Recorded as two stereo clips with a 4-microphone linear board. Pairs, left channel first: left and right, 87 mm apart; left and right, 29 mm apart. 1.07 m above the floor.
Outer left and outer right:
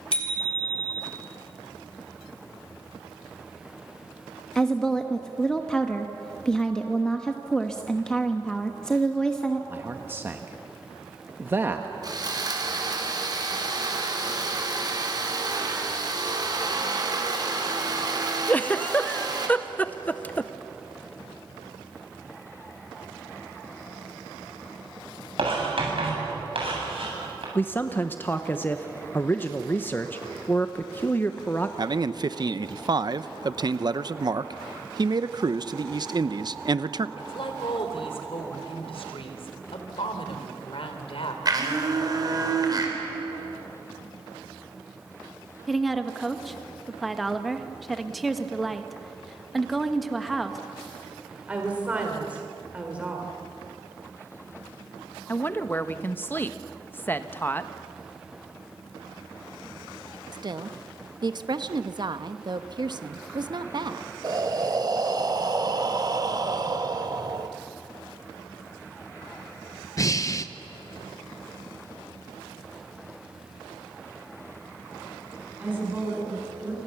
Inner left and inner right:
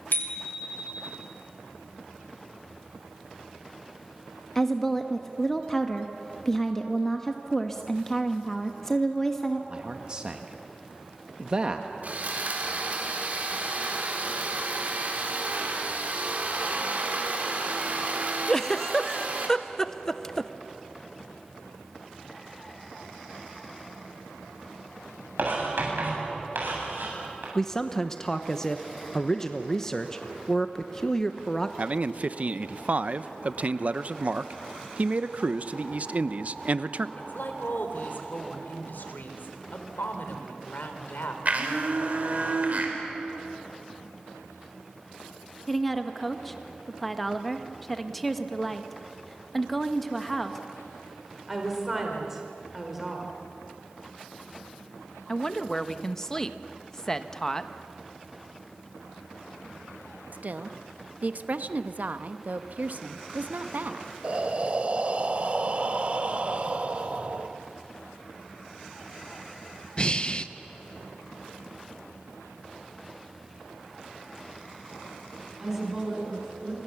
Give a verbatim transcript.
As a bullet with little powder behind it will not have force and carrying power, so the voice that... My heart sank. That... We sometimes talk as if original research were a peculiar prerogative. Having in fifteen eighty-five obtained letters of marque, he made a cruise to the East Indies and returned. Like always go on industries, abominably flattened out. Getting out of a coach, replied Oliver, shedding tears of delight, and going into a house. I was silent. I was awe. I wonder where we can sleep, said Tot. Still, the expression of his eye, though piercing, was not bad. As a bullet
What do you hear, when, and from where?
0.1 s a bicycle bell: 80° left, 3 m
4.5 s a woman speaking: 10° left (ahead or behind), 1.1 m
9.7 s a man speaking: 25° right (ahead or behind), 1.2 m
12.0 s sawing: 50° right (ahead or behind), 4 m
18.5 s a giggle: 15° left (ahead or behind), 0.7 m
25.4 s writing: 80° right, 8 m
27.6 s a man speaking: 20° left (ahead or behind), 1.0 m
31.8 s a man speaking: 50° right (ahead or behind), 0.8 m
37.2 s a woman speaking: 80° left, 3.5 m
41.5 s a blender: 45° right (ahead or behind), 4 m
45.7 s a woman speaking: centre (ahead or behind), 1.7 m
51.5 s a woman speaking: 15° right (ahead or behind), 3 m
55.3 s a woman speaking: 20° left (ahead or behind), 1.1 m
60.3 s a woman speaking: 55° right (ahead or behind), 1.0 m
64.2 s breathing: 45° right (ahead or behind), 1.3 m
70.0 s breathing: 35° left (ahead or behind), 0.8 m
75.6 s a woman speaking: 20° right (ahead or behind), 9.5 m